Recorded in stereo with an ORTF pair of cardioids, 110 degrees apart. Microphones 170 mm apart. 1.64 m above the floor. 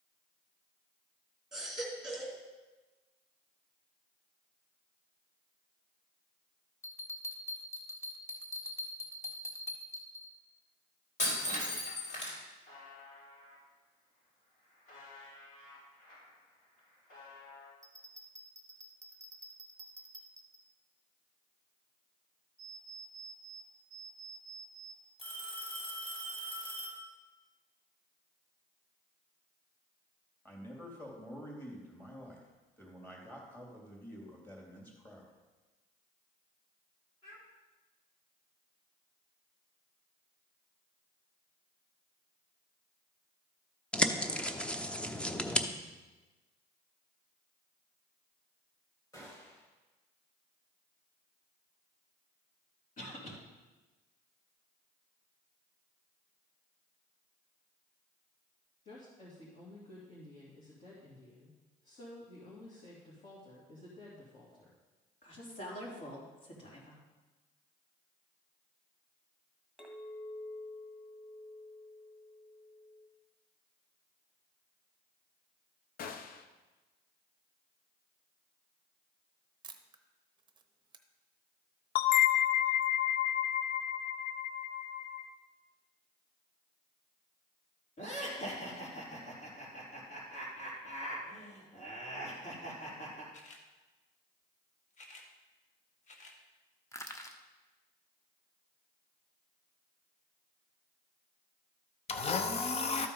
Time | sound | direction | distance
1.5 | a baby crying | 5° right | 2 m
6.8 | a bell | 15° left | 1.3 m
11.2 | breaking glass | 50° left | 4.5 m
12.7 | a buzzer | 65° left | 5 m
17.8 | a bell | 20° right | 1.2 m
22.6 | an alarm clock | 70° left | 5.5 m
25.2 | a phone ringing | 35° left | 4 m
30.4 | a man speaking | 10° left | 3 m
37.2 | a child speaking | 35° left | 2.5 m
43.9 | a bird | 5° left | 0.7 m
49.1 | a gunshot | 20° left | 2.5 m
53.0 | a cough | 55° left | 3.5 m
58.9 | a woman speaking | 40° left | 2.5 m
65.2 | a woman speaking | 50° left | 4 m
69.8 | a clink | 5° right | 1.7 m
76.0 | a gunshot | 65° left | 0.8 m
79.6 | a camera shutter | 30° right | 0.8 m
82.0 | a bell | 65° left | 0.6 m
88.0 | laughter | 55° left | 4 m
93.3 | a camera shutter | 45° left | 1.5 m
96.9 | crushing | 20° left | 1.0 m
102.1 | a blender | 40° left | 0.8 m